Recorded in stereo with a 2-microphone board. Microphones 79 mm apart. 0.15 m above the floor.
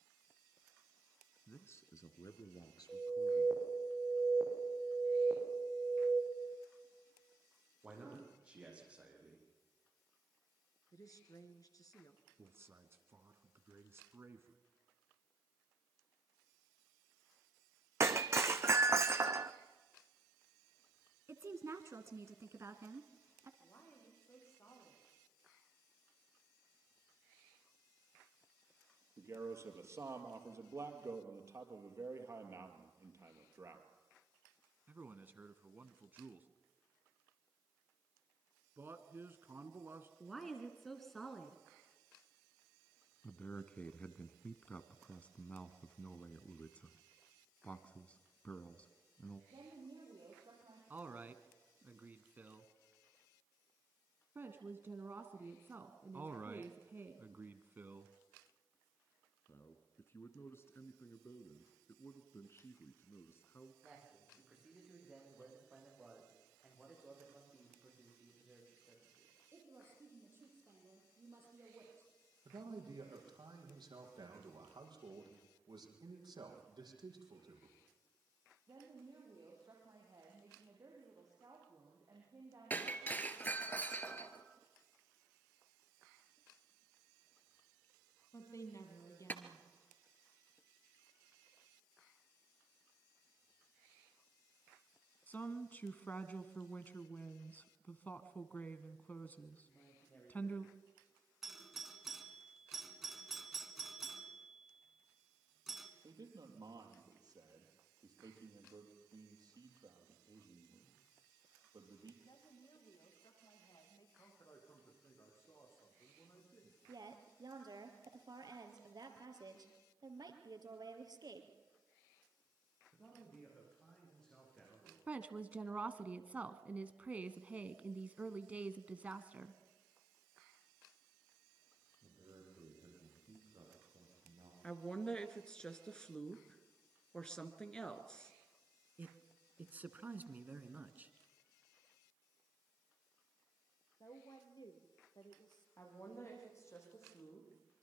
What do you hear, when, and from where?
1.5 s a man speaking: 25° left (ahead or behind), 1.4 m; by 3.6 s 65° left (ahead or behind), 4 m
2.9 s an alarm: 5° right (ahead or behind), 7.5 m
7.8 s a man speaking: 15° right (ahead or behind), 8 m
10.9 s a woman speaking: 55° left (ahead or behind), 2.5 m
12.4 s a man speaking: 35° right (ahead or behind), 2.0 m
18.0 s breaking glass: 40° right (ahead or behind), 1.2 m
21.3 s a woman speaking: 40° right (ahead or behind), 1.3 m
23.6 s a woman speaking: 40° left (ahead or behind), 8.5 m
29.2 s a man speaking: 40° right (ahead or behind), 3 m
34.9 s a man speaking: 25° right (ahead or behind), 1.2 m
38.8 s a man speaking: 30° right (ahead or behind), 1.6 m
40.2 s a woman speaking: 5° left (ahead or behind), 1.7 m
43.2 s a man speaking: 15° left (ahead or behind), 1.1 m
49.5 s a woman speaking: 70° right (ahead or behind), 6.5 m
50.9 s a man speaking: 25° right (ahead or behind), 1.5 m
54.4 s a woman speaking: 30° right (ahead or behind), 1.4 m
56.1 s a man speaking: 30° right (ahead or behind), 1.1 m
59.5 s a man speaking: 35° left (ahead or behind), 1.8 m
63.8 s a man speaking: 10° right (ahead or behind), 10 m
69.5 s a woman speaking: 35° right (ahead or behind), 6 m
72.5 s a man speaking: 75° right (ahead or behind), 7 m
78.7 s a woman speaking: 50° right (ahead or behind), 6 m
82.7 s breaking glass: 20° left (ahead or behind), 1.7 m
88.3 s a woman speaking: 45° left (ahead or behind), 4.5 m
95.3 s a woman speaking: 20° left (ahead or behind), 1.1 m
99.7 s a man speaking: 25° left (ahead or behind), 8.5 m
101.4 s a doorbell: 5° right (ahead or behind), 2.5 m
106.0 s a man speaking: 65° right (ahead or behind), 5 m
112.2 s a woman speaking: 80° left, 7.5 m
114.2 s a man speaking: 40° left (ahead or behind), 8 m
116.9 s a woman speaking: 60° right (ahead or behind), 3.5 m
122.9 s a man speaking: 10° left (ahead or behind), 8 m
125.1 s a woman speaking: 20° right (ahead or behind), 1.1 m
132.0 s a man speaking: 60° right (ahead or behind), 8 m
134.6 s a woman speaking: 10° left (ahead or behind), 1.8 m
139.0 s a man speaking: 25° right (ahead or behind), 1.6 m
144.0 s a woman speaking: 70° left (ahead or behind), 3 m
145.8 s a woman speaking: 40° left (ahead or behind), 7.5 m